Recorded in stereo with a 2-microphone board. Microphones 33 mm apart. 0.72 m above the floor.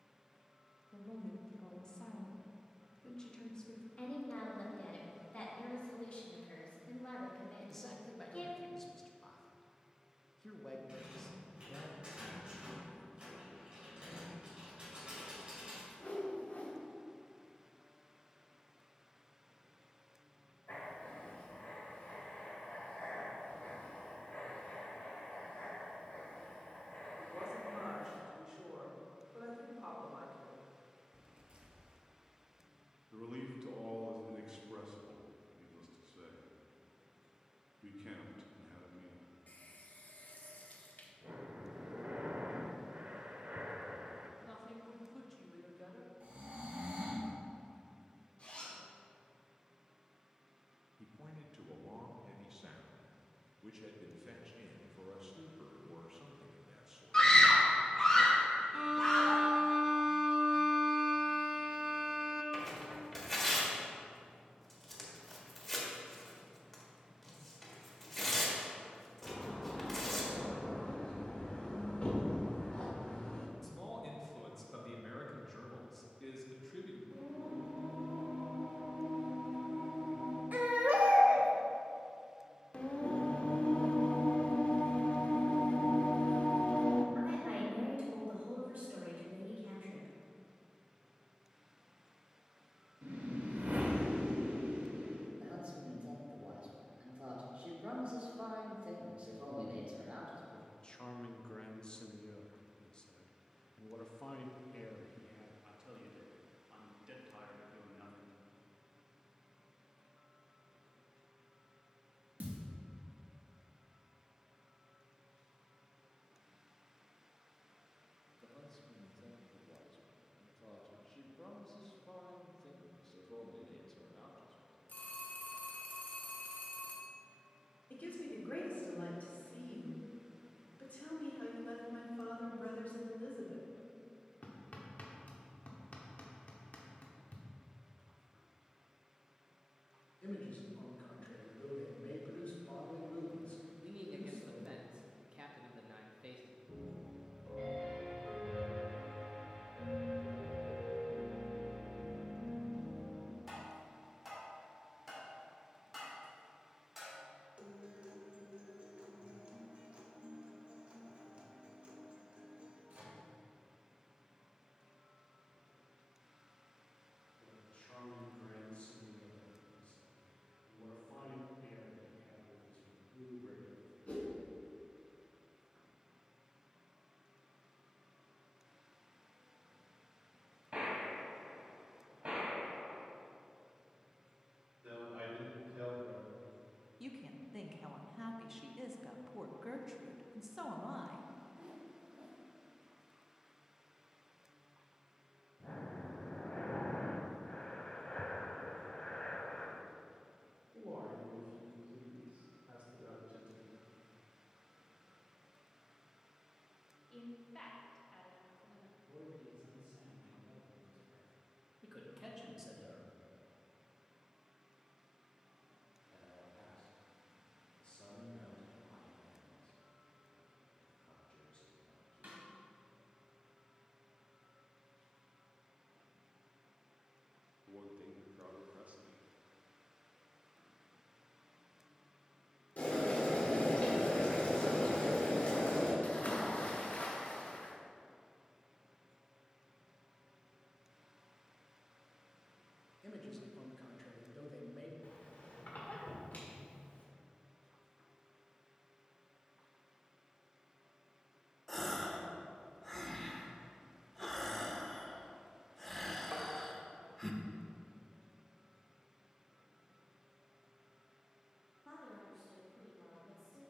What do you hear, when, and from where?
0.9 s a woman speaking: 25° left (ahead or behind), 0.9 m
4.0 s a woman speaking: 40° left (ahead or behind), 1.3 m
7.6 s a man speaking: 10° left (ahead or behind), 0.7 m
10.9 s a rattle: 35° right (ahead or behind), 2.5 m
15.9 s a whoosh: 75° left (ahead or behind), 2.5 m
20.7 s writing: 70° left (ahead or behind), 2.5 m
27.2 s a woman speaking: 25° right (ahead or behind), 1.6 m
31.1 s footsteps: 35° right (ahead or behind), 0.8 m
33.1 s a man speaking: 20° right (ahead or behind), 0.8 m
39.5 s a running tap: 60° left (ahead or behind), 0.7 m
41.2 s breathing: 60° right (ahead or behind), 0.6 m
44.4 s a woman speaking: 5° left (ahead or behind), 1.0 m
46.2 s snoring: 60° right (ahead or behind), 2.5 m
48.4 s a zipper: 40° left (ahead or behind), 2 m
51.0 s a man speaking: 10° right (ahead or behind), 0.6 m
57.1 s a scream: 20° left (ahead or behind), 0.7 m
58.7 s a violin: 20° right (ahead or behind), 0.8 m
62.5 s tearing paper: 5° left (ahead or behind), 1.4 m
69.2 s a door slam: 40° left (ahead or behind), 1.3 m
73.6 s a man speaking: 5° left (ahead or behind), 0.9 m
77.1 s singing: 50° right (ahead or behind), 2.5 m
80.5 s a baby crying: 70° right (ahead or behind), 0.9 m
82.7 s singing: 40° left (ahead or behind), 0.6 m
87.2 s a woman speaking: 70° right (ahead or behind), 2.5 m
93.0 s a whoosh: 80° right, 1.0 m
95.4 s a man speaking: 50° right (ahead or behind), 1.7 m
100.5 s a man speaking: 30° left (ahead or behind), 0.5 m
105.6 s a man speaking: 25° right (ahead or behind), 1.0 m
112.4 s a thud: 65° right (ahead or behind), 1.8 m
118.4 s a man speaking: 15° left (ahead or behind), 0.9 m
124.9 s a phone ringing: 65° left (ahead or behind), 1.2 m
127.9 s a woman speaking: 55° left (ahead or behind), 1.6 m
134.4 s hammering: 50° left (ahead or behind), 0.9 m
140.2 s a man speaking: 50° left (ahead or behind), 1.8 m
143.8 s a man speaking: 35° right (ahead or behind), 0.6 m
146.7 s a piano: 20° right (ahead or behind), 2.5 m
153.5 s tapping: 5° right (ahead or behind), 2.5 m
157.6 s a guitar: 40° right (ahead or behind), 0.9 m
162.9 s a microwave: 70° right (ahead or behind), 1.9 m
167.4 s a man speaking: 45° left (ahead or behind), 2.5 m
174.1 s a whoosh: 45° left (ahead or behind), 2.5 m
180.7 s a gunshot: 40° right (ahead or behind), 1.6 m
184.8 s a man speaking: 70° right (ahead or behind), 2.5 m
187.0 s a woman speaking: 10° right (ahead or behind), 0.7 m
191.6 s a whoosh: 35° right (ahead or behind), 0.8 m
195.6 s breathing: 30° left (ahead or behind), 0.6 m
200.7 s a man speaking: 55° right (ahead or behind), 2.5 m
207.1 s a woman speaking: 15° left (ahead or behind), 0.8 m
209.1 s a man speaking: 60° right (ahead or behind), 1.9 m
211.8 s a man speaking: 10° right (ahead or behind), 1.1 m
216.1 s a man speaking: 45° left (ahead or behind), 1.4 m
222.2 s a snare drum: 65° right (ahead or behind), 2 m
227.7 s a man speaking: 45° right (ahead or behind), 0.7 m
232.8 s boiling: 55° left (ahead or behind), 2 m
236.0 s a splash: 55° left (ahead or behind), 1.0 m
243.0 s a man speaking: 5° left (ahead or behind), 0.9 m
245.0 s a squeak: 70° left (ahead or behind), 1.8 m
251.7 s a gasp: 5° left (ahead or behind), 0.7 m
256.3 s tapping: 65° right (ahead or behind), 2 m
261.9 s a woman speaking: 5° left (ahead or behind), 1.2 m